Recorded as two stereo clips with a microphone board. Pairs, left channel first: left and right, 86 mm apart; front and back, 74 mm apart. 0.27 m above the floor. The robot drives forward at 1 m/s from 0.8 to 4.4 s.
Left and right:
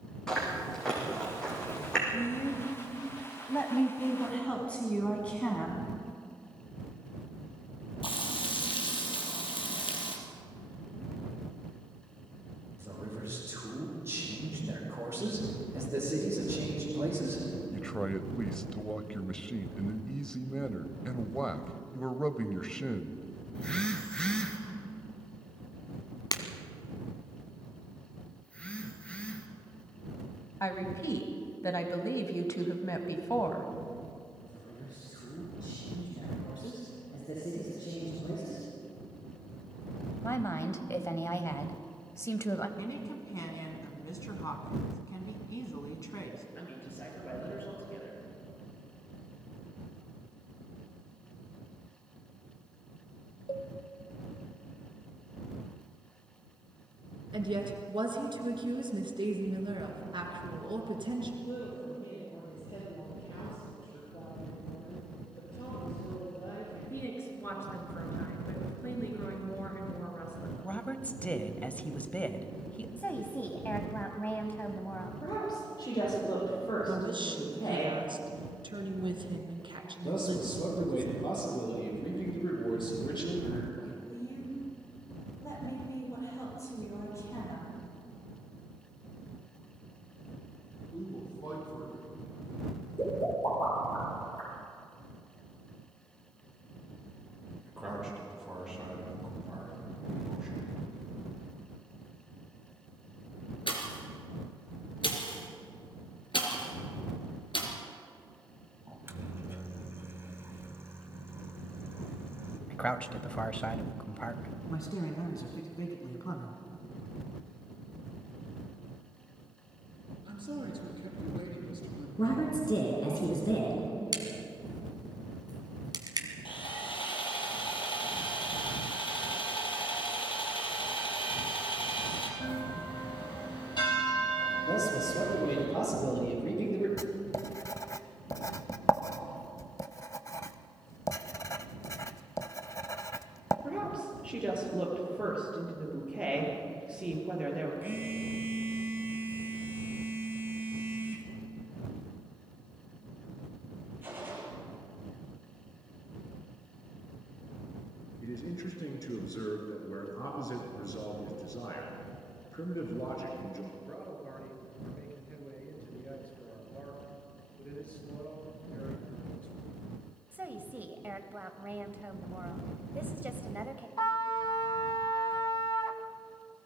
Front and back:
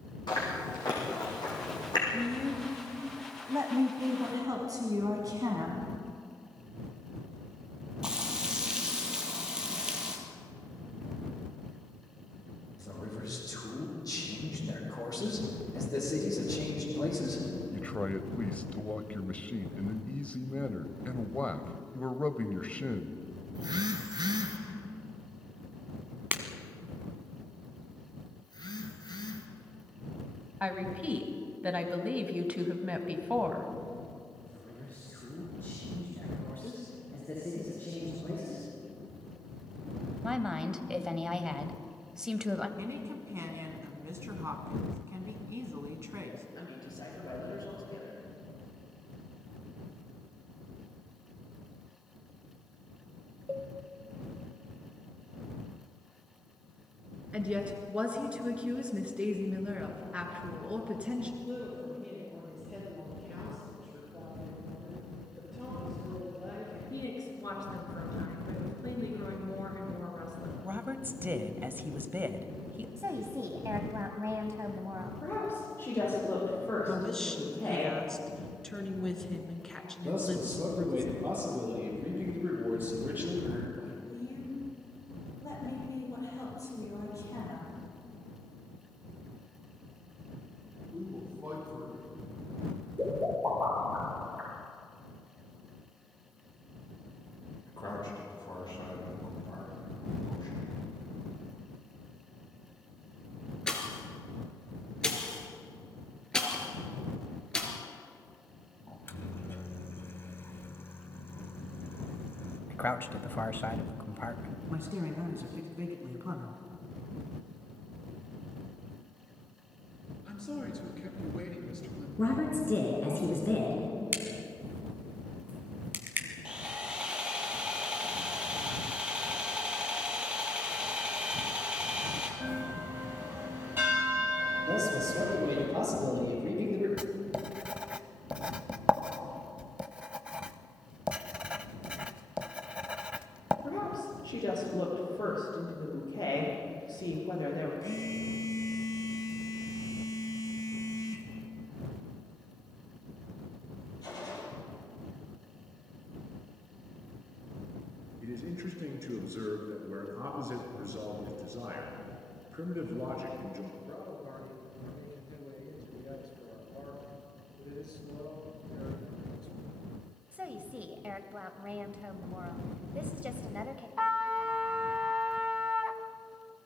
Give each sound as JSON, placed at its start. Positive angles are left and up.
{"t": 0.3, "sound": "chewing", "azimuth_deg": 5, "distance_m": 7.0}
{"t": 2.1, "sound": "a woman speaking", "azimuth_deg": 60, "distance_m": 1.3}
{"t": 8.0, "sound": "frying", "azimuth_deg": 100, "distance_m": 3.0}
{"t": 12.8, "sound": "a man speaking", "azimuth_deg": -30, "distance_m": 9.0}
{"t": 17.7, "sound": "a man speaking", "azimuth_deg": 20, "distance_m": 0.9}
{"t": 23.6, "sound": "a phone buzzing", "azimuth_deg": 170, "distance_m": 1.7}
{"t": 26.3, "sound": "breaking glass", "azimuth_deg": 120, "distance_m": 1.5}
{"t": 28.4, "sound": "a phone buzzing", "azimuth_deg": 15, "distance_m": 2.0}
{"t": 30.6, "sound": "a woman speaking", "azimuth_deg": 120, "distance_m": 1.6}
{"t": 34.5, "sound": "a man speaking", "azimuth_deg": 60, "distance_m": 4.5}
{"t": 40.2, "sound": "a woman speaking", "azimuth_deg": 105, "distance_m": 1.4}
{"t": 42.8, "sound": "a woman speaking", "azimuth_deg": 135, "distance_m": 3.0}
{"t": 46.5, "sound": "a man speaking", "azimuth_deg": 25, "distance_m": 6.0}
{"t": 53.5, "sound": "a cowbell", "azimuth_deg": 115, "distance_m": 1.8}
{"t": 57.3, "sound": "a woman speaking", "azimuth_deg": -105, "distance_m": 3.5}
{"t": 61.4, "sound": "a woman speaking", "azimuth_deg": 90, "distance_m": 5.5}
{"t": 66.9, "sound": "a woman speaking", "azimuth_deg": 30, "distance_m": 4.5}
{"t": 70.6, "sound": "a woman speaking", "azimuth_deg": 150, "distance_m": 1.3}
{"t": 73.0, "sound": "a woman speaking", "azimuth_deg": 150, "distance_m": 1.3}
{"t": 75.2, "sound": "a woman speaking", "azimuth_deg": 55, "distance_m": 9.5}
{"t": 76.9, "sound": "a woman speaking", "azimuth_deg": -80, "distance_m": 3.0}
{"t": 80.0, "sound": "a man speaking", "azimuth_deg": 115, "distance_m": 7.0}
{"t": 84.0, "sound": "a woman speaking", "azimuth_deg": 35, "distance_m": 8.0}
{"t": 90.9, "sound": "a man speaking", "azimuth_deg": 120, "distance_m": 8.0}
{"t": 93.0, "sound": "a pop", "azimuth_deg": 115, "distance_m": 7.0}
{"t": 97.7, "sound": "a man speaking", "azimuth_deg": -5, "distance_m": 9.0}
{"t": 103.7, "sound": "a pop", "azimuth_deg": 80, "distance_m": 3.0}
{"t": 108.9, "sound": "a microwave", "azimuth_deg": -40, "distance_m": 1.2}
{"t": 112.7, "sound": "a man speaking", "azimuth_deg": 25, "distance_m": 1.0}
{"t": 114.7, "sound": "a man speaking", "azimuth_deg": 130, "distance_m": 2.5}
{"t": 120.2, "sound": "a man speaking", "azimuth_deg": -80, "distance_m": 5.5}
{"t": 122.2, "sound": "a woman speaking", "azimuth_deg": 55, "distance_m": 3.5}
{"t": 124.1, "sound": "a crack", "azimuth_deg": -115, "distance_m": 2.0}
{"t": 126.5, "sound": "sawing", "azimuth_deg": 105, "distance_m": 3.0}
{"t": 132.4, "sound": "a bell", "azimuth_deg": 120, "distance_m": 6.0}
{"t": 134.7, "sound": "a man speaking", "azimuth_deg": 140, "distance_m": 8.0}
{"t": 137.0, "sound": "writing", "azimuth_deg": 115, "distance_m": 0.8}
{"t": 143.6, "sound": "a woman speaking", "azimuth_deg": -15, "distance_m": 6.0}
{"t": 147.8, "sound": "a phone buzzing", "azimuth_deg": -25, "distance_m": 2.0}
{"t": 154.0, "sound": "a gunshot", "azimuth_deg": -25, "distance_m": 4.5}
{"t": 158.2, "sound": "a man speaking", "azimuth_deg": 135, "distance_m": 3.0}
{"t": 163.8, "sound": "a man speaking", "azimuth_deg": 15, "distance_m": 4.5}
{"t": 170.3, "sound": "a woman speaking", "azimuth_deg": -135, "distance_m": 1.2}
{"t": 174.0, "sound": "a trumpet", "azimuth_deg": 110, "distance_m": 1.2}